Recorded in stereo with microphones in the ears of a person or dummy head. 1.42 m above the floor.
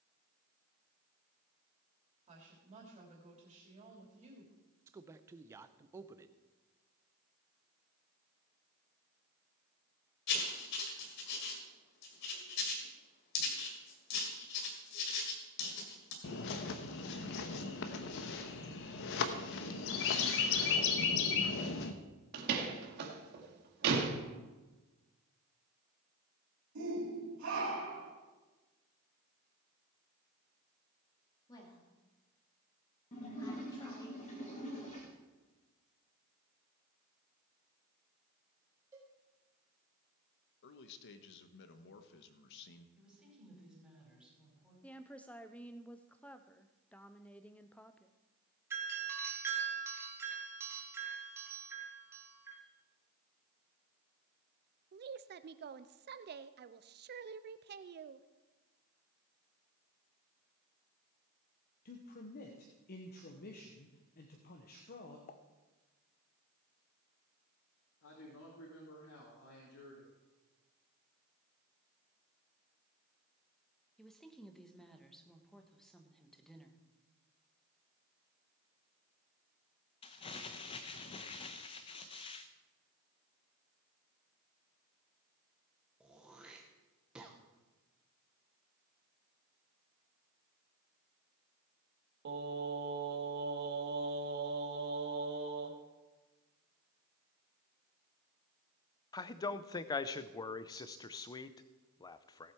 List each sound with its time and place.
2.3 s a woman speaking: 35° right (ahead or behind), 3 m
4.9 s a man speaking: 15° right (ahead or behind), 0.6 m
10.3 s writing: 55° left (ahead or behind), 1.8 m
16.2 s a bird: 60° left (ahead or behind), 1.0 m
22.3 s a door slam: 60° right (ahead or behind), 2 m
26.8 s a shout: 75° right (ahead or behind), 3.5 m
31.5 s a woman speaking: 25° left (ahead or behind), 2.5 m
33.1 s a splash: 30° left (ahead or behind), 2.5 m
38.9 s a cowbell: 15° right (ahead or behind), 4 m
40.6 s a man speaking: 65° left (ahead or behind), 1.1 m
43.0 s a woman speaking: 5° right (ahead or behind), 5.5 m
44.8 s a woman speaking: 5° left (ahead or behind), 0.6 m
48.7 s a doorbell: 15° right (ahead or behind), 1.6 m
54.9 s a woman speaking: 45° right (ahead or behind), 0.6 m
61.9 s a man speaking: 45° left (ahead or behind), 1.0 m
65.3 s a pop: 40° left (ahead or behind), 0.7 m
68.0 s a man speaking: 70° left (ahead or behind), 2.5 m
74.0 s a woman speaking: 5° left (ahead or behind), 1.3 m
80.0 s crumpling: 30° left (ahead or behind), 0.8 m
86.0 s throat clearing: 5° right (ahead or behind), 1.1 m
92.2 s singing: 60° right (ahead or behind), 2 m
99.1 s a man speaking: 20° left (ahead or behind), 0.5 m